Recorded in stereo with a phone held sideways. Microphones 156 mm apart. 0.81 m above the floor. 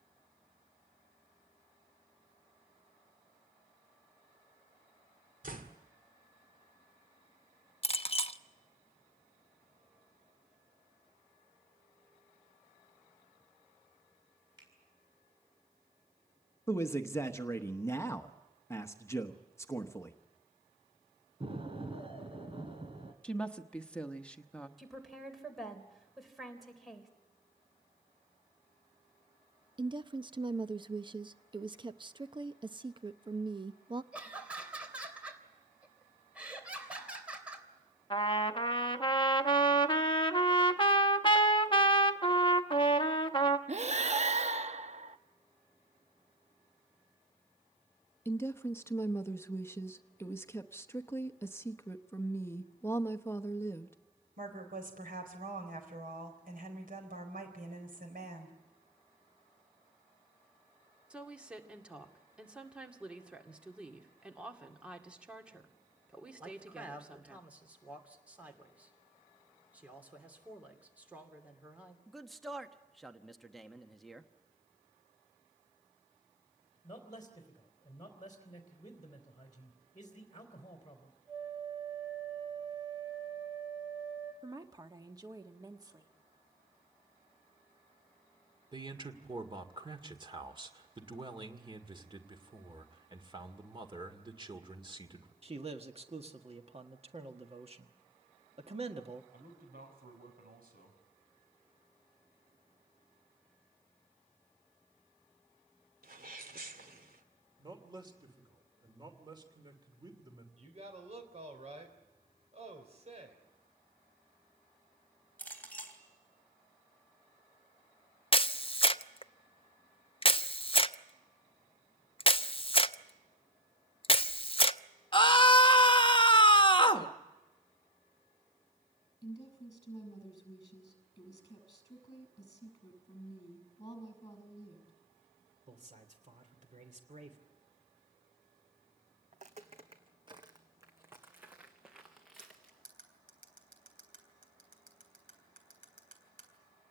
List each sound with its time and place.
5.4 s a door slam: 65° right (ahead or behind), 1.9 m
7.8 s a clink: 40° left (ahead or behind), 0.6 m
14.6 s a finger snap: 30° right (ahead or behind), 6.5 m
16.7 s a man speaking: 20° left (ahead or behind), 1.1 m
21.4 s an explosion: 40° right (ahead or behind), 1.6 m
23.2 s a woman speaking: 5° left (ahead or behind), 1.0 m
24.8 s a woman speaking: centre (ahead or behind), 3.5 m
29.8 s a woman speaking: 30° right (ahead or behind), 0.7 m
34.1 s laughter: 10° right (ahead or behind), 3.5 m
38.1 s a trumpet: 35° left (ahead or behind), 0.9 m
43.7 s breathing: 50° right (ahead or behind), 0.7 m
48.2 s a woman speaking: 15° left (ahead or behind), 0.9 m
54.4 s a woman speaking: 70° right (ahead or behind), 4.5 m
61.1 s a woman speaking: 5° right (ahead or behind), 2 m
66.4 s a man speaking: 10° right (ahead or behind), 3 m
72.1 s a man speaking: centre (ahead or behind), 1.2 m
76.8 s a man speaking: 30° left (ahead or behind), 3.5 m
81.3 s a flute: 30° right (ahead or behind), 5 m
84.4 s a woman speaking: 25° right (ahead or behind), 1.4 m
88.7 s a man speaking: 35° right (ahead or behind), 1.9 m
95.4 s a man speaking: 45° right (ahead or behind), 1.6 m
99.3 s a man speaking: 80° right, 5.5 m
106.0 s a sneeze: 75° right (ahead or behind), 2.5 m
107.6 s a man speaking: 30° right (ahead or behind), 3 m
110.6 s a man speaking: 45° right (ahead or behind), 4 m
115.4 s a clink: 10° left (ahead or behind), 3.5 m
118.3 s a camera shutter: 40° left (ahead or behind), 0.5 m
125.1 s a scream: 35° left (ahead or behind), 1.1 m
129.2 s a woman speaking: 25° left (ahead or behind), 6 m
135.7 s a man speaking: 50° right (ahead or behind), 2.5 m
139.3 s footsteps: 55° right (ahead or behind), 2.0 m; by 142.9 s 5° left (ahead or behind), 3.5 m
142.4 s cutlery clinking: 70° right (ahead or behind), 3 m